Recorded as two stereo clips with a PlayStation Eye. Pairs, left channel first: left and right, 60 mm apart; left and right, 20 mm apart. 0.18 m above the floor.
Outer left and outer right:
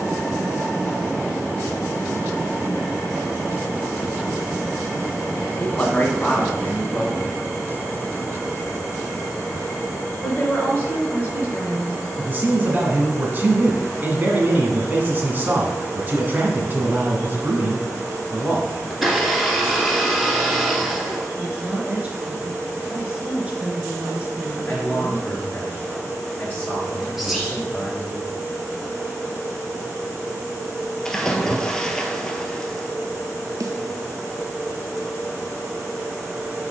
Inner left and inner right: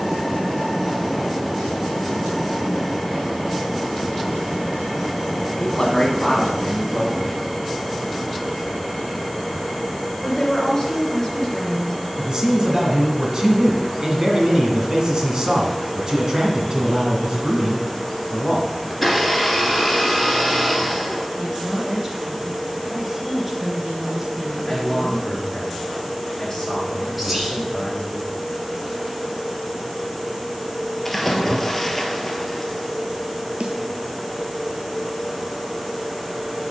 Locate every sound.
5.5 s a man speaking: 20° left (ahead or behind), 1.4 m; by 7.4 s 25° left (ahead or behind), 1.6 m
10.2 s a woman speaking: 30° left (ahead or behind), 3 m
12.2 s a man speaking: 30° right (ahead or behind), 1.8 m
18.9 s a blender: 5° right (ahead or behind), 2 m
21.4 s a woman speaking: 20° right (ahead or behind), 2 m
24.6 s a man speaking: 20° left (ahead or behind), 3.5 m
27.2 s whispering: centre (ahead or behind), 1.9 m
31.1 s a splash: 10° left (ahead or behind), 1.0 m
33.6 s a snare drum: 80° right, 1.0 m